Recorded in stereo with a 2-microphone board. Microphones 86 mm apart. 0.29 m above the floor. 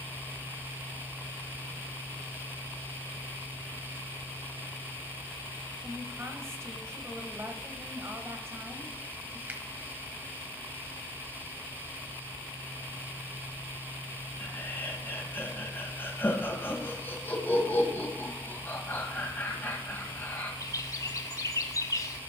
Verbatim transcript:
Can you promise to keep a little love for me all that time?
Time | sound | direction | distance
5.8 | a woman speaking | 30° right (ahead or behind) | 1.4 m
9.5 | a finger snap | 20° right (ahead or behind) | 1.2 m
14.4 | laughter | 25° left (ahead or behind) | 1.8 m
20.6 | a bird | 40° left (ahead or behind) | 0.8 m